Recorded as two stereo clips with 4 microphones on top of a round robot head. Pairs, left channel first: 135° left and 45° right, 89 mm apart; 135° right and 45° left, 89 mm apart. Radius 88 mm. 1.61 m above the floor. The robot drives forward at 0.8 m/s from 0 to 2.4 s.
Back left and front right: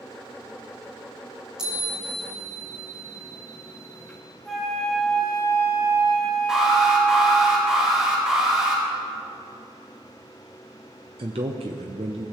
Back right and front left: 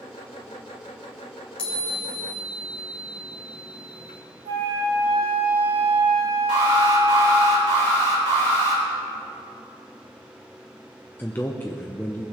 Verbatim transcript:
And don't give in when you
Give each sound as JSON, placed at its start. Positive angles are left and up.
{"t": 1.6, "sound": "a chime", "azimuth_deg": -125, "distance_m": 1.5}
{"t": 4.5, "sound": "a flute", "azimuth_deg": 50, "distance_m": 4.0}
{"t": 6.5, "sound": "an alarm", "azimuth_deg": 40, "distance_m": 5.0}
{"t": 11.2, "sound": "a man speaking", "azimuth_deg": -65, "distance_m": 0.8}